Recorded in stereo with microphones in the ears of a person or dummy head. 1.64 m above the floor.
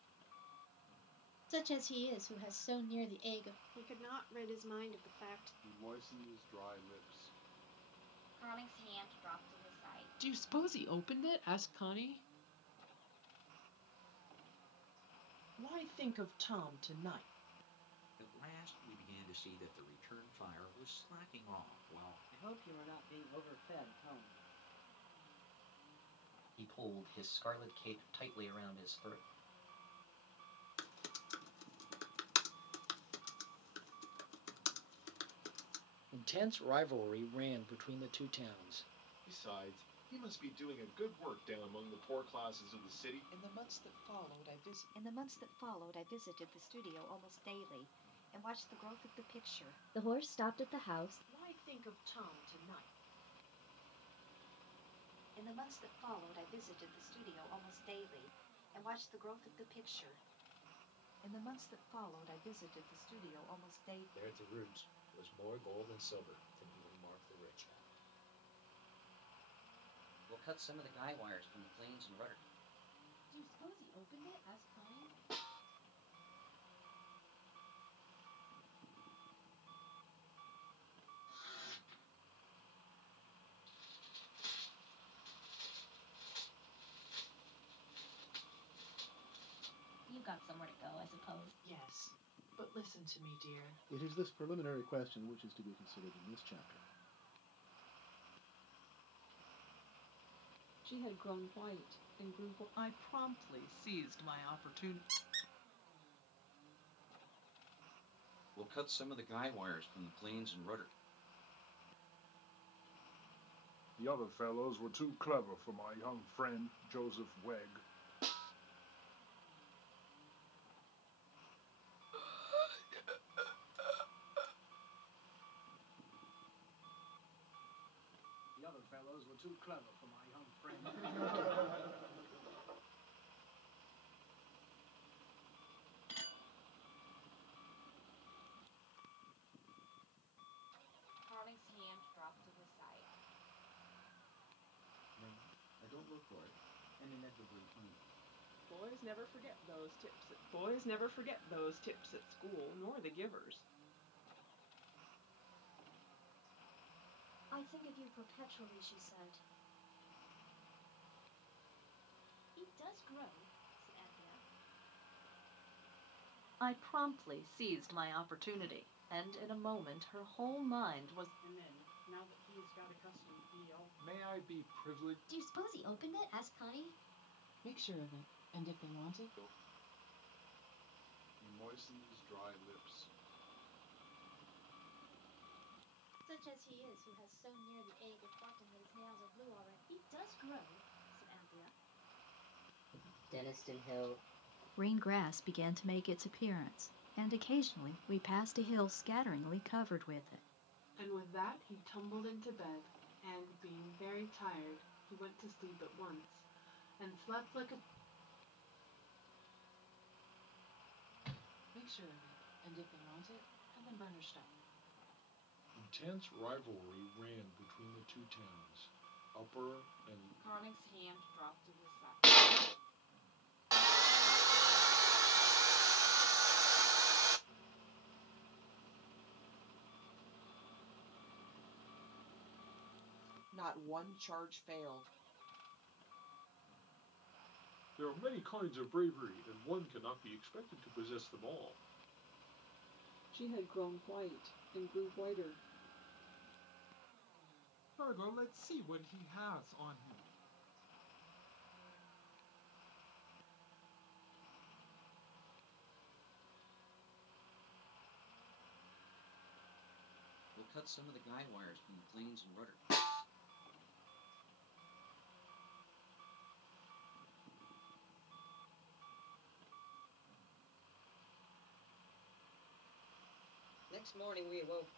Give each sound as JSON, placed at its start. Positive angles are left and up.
{"t": 1.5, "sound": "a woman speaking", "side_deg": 35, "distance_m": 1.2}
{"t": 3.8, "sound": "a woman speaking", "side_deg": 5, "distance_m": 1.2}
{"t": 5.6, "sound": "a man speaking", "side_deg": 0, "distance_m": 0.9}
{"t": 8.4, "sound": "a woman speaking", "side_deg": 0, "distance_m": 3.0}
{"t": 10.2, "sound": "a woman speaking", "side_deg": 70, "distance_m": 0.6}
{"t": 15.6, "sound": "a woman speaking", "side_deg": -40, "distance_m": 1.0}
{"t": 18.2, "sound": "a man speaking", "side_deg": 50, "distance_m": 1.3}
{"t": 22.3, "sound": "a man speaking", "side_deg": 35, "distance_m": 1.1}
{"t": 26.6, "sound": "a man speaking", "side_deg": 15, "distance_m": 3.0}
{"t": 30.8, "sound": "typing on a keyboard", "side_deg": 65, "distance_m": 0.6}
{"t": 36.1, "sound": "a man speaking", "side_deg": -50, "distance_m": 0.6}
{"t": 39.3, "sound": "a man speaking", "side_deg": 0, "distance_m": 2.5}
{"t": 43.3, "sound": "a woman speaking", "side_deg": 35, "distance_m": 1.5}
{"t": 45.0, "sound": "a woman speaking", "side_deg": 5, "distance_m": 1.0}
{"t": 50.0, "sound": "a woman speaking", "side_deg": 25, "distance_m": 0.6}
{"t": 51.3, "sound": "a woman speaking", "side_deg": 20, "distance_m": 2.5}
{"t": 55.4, "sound": "a woman speaking", "side_deg": -10, "distance_m": 2.5}
{"t": 61.2, "sound": "a woman speaking", "side_deg": 20, "distance_m": 1.4}
{"t": 64.2, "sound": "a man speaking", "side_deg": 40, "distance_m": 1.5}
{"t": 70.3, "sound": "a man speaking", "side_deg": -25, "distance_m": 1.3}
{"t": 73.3, "sound": "a woman speaking", "side_deg": 25, "distance_m": 3.0}
{"t": 75.3, "sound": "a snare drum", "side_deg": 0, "distance_m": 1.5}
{"t": 81.3, "sound": "tearing paper", "side_deg": 30, "distance_m": 2.5}
{"t": 83.7, "sound": "tearing paper", "side_deg": 25, "distance_m": 2.5}
{"t": 90.1, "sound": "a woman speaking", "side_deg": 5, "distance_m": 3.0}
{"t": 91.6, "sound": "a woman speaking", "side_deg": 15, "distance_m": 2.5}
{"t": 93.9, "sound": "a man speaking", "side_deg": 15, "distance_m": 0.8}
{"t": 100.8, "sound": "a woman speaking", "side_deg": 25, "distance_m": 1.0}
{"t": 102.8, "sound": "a woman speaking", "side_deg": 55, "distance_m": 0.9}
{"t": 105.1, "sound": "a squeak", "side_deg": -50, "distance_m": 0.7}
{"t": 108.6, "sound": "a man speaking", "side_deg": 5, "distance_m": 1.8}
{"t": 114.0, "sound": "a man speaking", "side_deg": 15, "distance_m": 0.9}
{"t": 118.2, "sound": "a snare drum", "side_deg": -45, "distance_m": 0.5}
{"t": 122.1, "sound": "breathing", "side_deg": -30, "distance_m": 0.5}
{"t": 128.6, "sound": "a man speaking", "side_deg": 10, "distance_m": 2.0}
{"t": 130.7, "sound": "laughter", "side_deg": -20, "distance_m": 1.4}
{"t": 136.1, "sound": "a clink", "side_deg": 10, "distance_m": 3.0}
{"t": 141.2, "sound": "a woman speaking", "side_deg": 20, "distance_m": 3.0}
{"t": 145.2, "sound": "a man speaking", "side_deg": 25, "distance_m": 1.5}
{"t": 148.7, "sound": "a woman speaking", "side_deg": -15, "distance_m": 0.8}
{"t": 150.5, "sound": "a woman speaking", "side_deg": 40, "distance_m": 1.0}
{"t": 157.5, "sound": "a woman speaking", "side_deg": 20, "distance_m": 2.5}
{"t": 162.6, "sound": "a woman speaking", "side_deg": 30, "distance_m": 1.6}
{"t": 166.6, "sound": "a woman speaking", "side_deg": -15, "distance_m": 0.9}
{"t": 171.4, "sound": "a man speaking", "side_deg": 40, "distance_m": 1.6}
{"t": 174.0, "sound": "a man speaking", "side_deg": -25, "distance_m": 0.7}
{"t": 175.3, "sound": "a woman speaking", "side_deg": 70, "distance_m": 1.3}
{"t": 177.6, "sound": "a woman speaking", "side_deg": 35, "distance_m": 0.5}
{"t": 179.4, "sound": "a microwave", "side_deg": 10, "distance_m": 0.6}
{"t": 181.4, "sound": "a man speaking", "side_deg": -5, "distance_m": 2.5}
{"t": 186.3, "sound": "a woman speaking", "side_deg": -5, "distance_m": 1.8}
{"t": 189.9, "sound": "a woman speaking", "side_deg": 25, "distance_m": 1.8}
{"t": 192.9, "sound": "footsteps", "side_deg": 25, "distance_m": 2.5}
{"t": 194.8, "sound": "a woman speaking", "side_deg": 65, "distance_m": 0.5}
{"t": 201.0, "sound": "a woman speaking", "side_deg": 35, "distance_m": 1.6}
{"t": 207.9, "sound": "a thud", "side_deg": -5, "distance_m": 2.5}
{"t": 211.7, "sound": "a woman speaking", "side_deg": 0, "distance_m": 1.9}
{"t": 215.8, "sound": "a man speaking", "side_deg": 5, "distance_m": 1.3}
{"t": 220.4, "sound": "a woman speaking", "side_deg": 25, "distance_m": 2.5}
{"t": 222.2, "sound": "a gunshot", "side_deg": 5, "distance_m": 0.8}
{"t": 223.7, "sound": "sawing", "side_deg": -15, "distance_m": 0.5}
{"t": 227.5, "sound": "a microwave", "side_deg": 40, "distance_m": 1.4}
{"t": 233.5, "sound": "a woman speaking", "side_deg": -5, "distance_m": 0.8}
{"t": 238.0, "sound": "a man speaking", "side_deg": 0, "distance_m": 1.2}
{"t": 243.3, "sound": "a woman speaking", "side_deg": 25, "distance_m": 2.5}
{"t": 248.0, "sound": "a man speaking", "side_deg": 75, "distance_m": 0.8}
{"t": 260.6, "sound": "a man speaking", "side_deg": 60, "distance_m": 0.8}
{"t": 262.9, "sound": "a snare drum", "side_deg": 60, "distance_m": 1.5}
{"t": 273.9, "sound": "a man speaking", "side_deg": 40, "distance_m": 1.5}